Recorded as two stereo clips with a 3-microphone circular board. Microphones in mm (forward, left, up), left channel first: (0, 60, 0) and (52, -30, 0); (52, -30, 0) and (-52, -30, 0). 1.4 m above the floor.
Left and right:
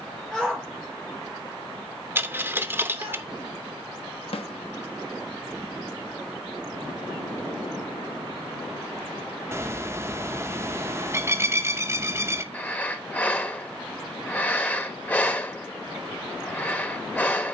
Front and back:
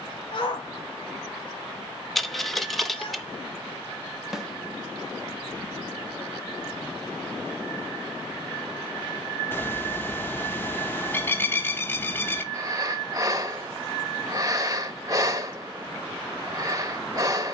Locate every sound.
0.3 s a shout: 35° left, 1.1 m; by 3.1 s 35° right, 2.5 m
2.1 s a dropped coin: 85° right, 0.7 m
4.3 s a snare drum: 95° left, 0.9 m
9.5 s a bird: 40° right, 0.6 m
12.5 s breathing: 175° left, 0.8 m